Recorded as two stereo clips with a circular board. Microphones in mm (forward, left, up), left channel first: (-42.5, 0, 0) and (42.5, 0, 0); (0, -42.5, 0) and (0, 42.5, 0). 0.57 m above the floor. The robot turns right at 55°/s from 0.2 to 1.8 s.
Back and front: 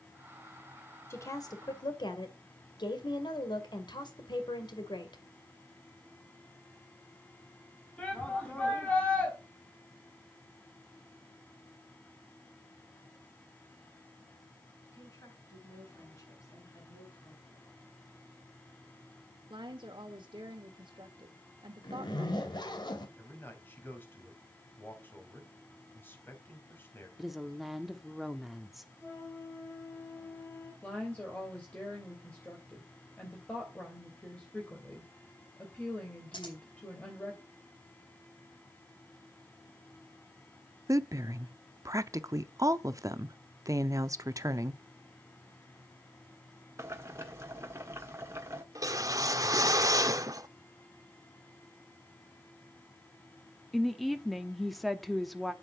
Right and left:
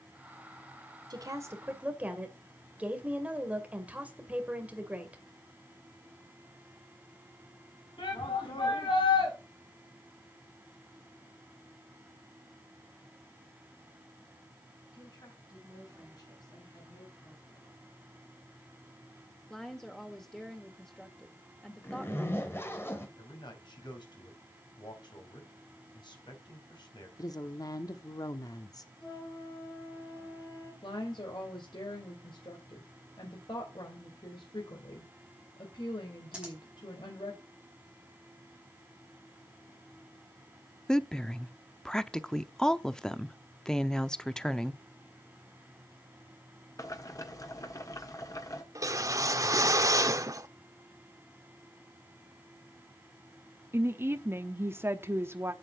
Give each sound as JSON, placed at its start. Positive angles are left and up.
{"t": 1.1, "sound": "a woman speaking", "azimuth_deg": 125, "distance_m": 2.0}
{"t": 8.0, "sound": "a shout", "azimuth_deg": -105, "distance_m": 4.5}
{"t": 14.9, "sound": "a woman speaking", "azimuth_deg": -130, "distance_m": 7.5}
{"t": 19.5, "sound": "a woman speaking", "azimuth_deg": -5, "distance_m": 1.3}
{"t": 21.8, "sound": "a zipper", "azimuth_deg": -150, "distance_m": 1.7}
{"t": 23.2, "sound": "a man speaking", "azimuth_deg": -115, "distance_m": 4.0}
{"t": 27.2, "sound": "a woman speaking", "azimuth_deg": -85, "distance_m": 0.9}
{"t": 29.0, "sound": "a flute", "azimuth_deg": -125, "distance_m": 6.0}
{"t": 30.8, "sound": "a woman speaking", "azimuth_deg": -110, "distance_m": 2.5}
{"t": 36.3, "sound": "scissors", "azimuth_deg": 170, "distance_m": 4.5}
{"t": 40.9, "sound": "a woman speaking", "azimuth_deg": -10, "distance_m": 0.7}
{"t": 46.8, "sound": "boiling", "azimuth_deg": -50, "distance_m": 1.3}
{"t": 48.8, "sound": "a whoosh", "azimuth_deg": 45, "distance_m": 0.7}
{"t": 53.7, "sound": "a woman speaking", "azimuth_deg": 95, "distance_m": 0.9}